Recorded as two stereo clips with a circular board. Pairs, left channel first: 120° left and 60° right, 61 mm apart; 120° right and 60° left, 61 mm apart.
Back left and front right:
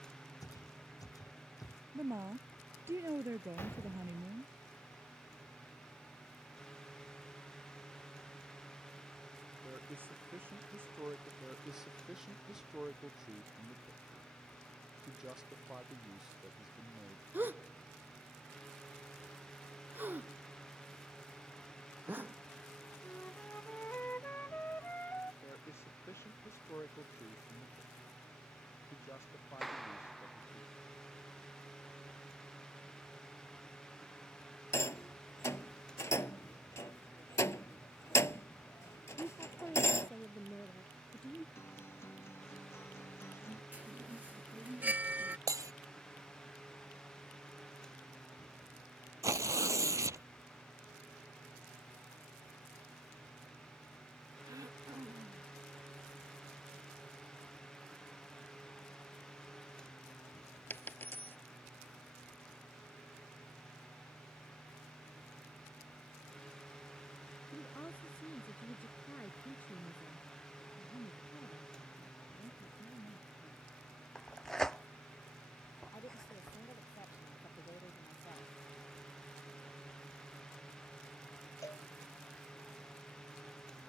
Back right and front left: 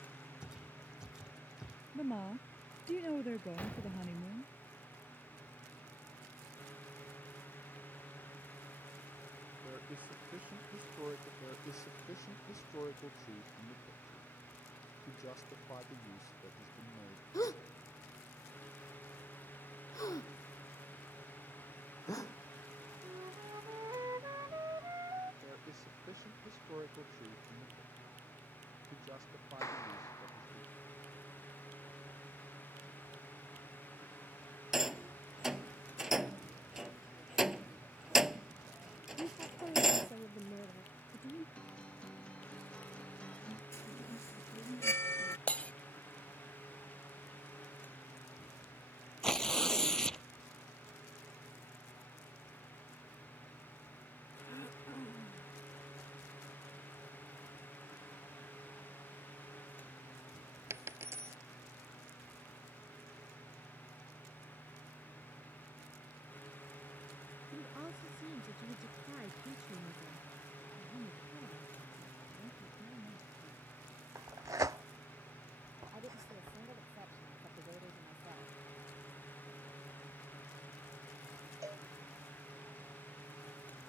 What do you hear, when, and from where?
0.4 s footsteps: 135° left; by 1.8 s 140° left
1.9 s a woman speaking: 65° right
3.6 s a gunshot: 175° left
9.6 s a man speaking: 5° right
11.4 s a man speaking: 140° right
17.3 s a gasp: 115° right
23.0 s a flute: 60° left
25.4 s a man speaking: 75° left
29.6 s a clap: 150° right
34.7 s a rattle: 140° left
39.2 s a woman speaking: 165° right
41.5 s a guitar: 170° left
43.7 s a chime: 110° right
45.5 s breaking glass: 55° right
49.2 s tearing paper: 40° right
54.4 s throat clearing: 80° right
60.7 s a dropped coin: 75° left
67.5 s a woman speaking: 125° left
70.8 s a woman speaking: 145° left
74.2 s tearing paper: 40° left
75.9 s a woman speaking: 90° left
81.6 s a cowbell: 90° left